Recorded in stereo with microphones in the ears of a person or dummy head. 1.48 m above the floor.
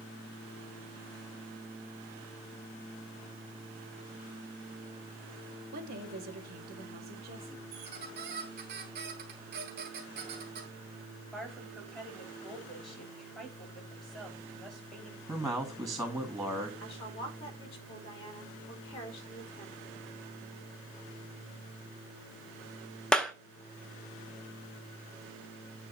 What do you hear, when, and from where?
5.7 s a woman speaking: 55° right (ahead or behind), 1.0 m; by 7.6 s 50° right (ahead or behind), 2.5 m
7.7 s a squeak: 45° right (ahead or behind), 1.6 m
11.3 s a woman speaking: 5° left (ahead or behind), 4 m
15.3 s a man speaking: 15° right (ahead or behind), 2 m
16.8 s a woman speaking: 35° left (ahead or behind), 4 m
23.1 s a clap: 5° left (ahead or behind), 0.8 m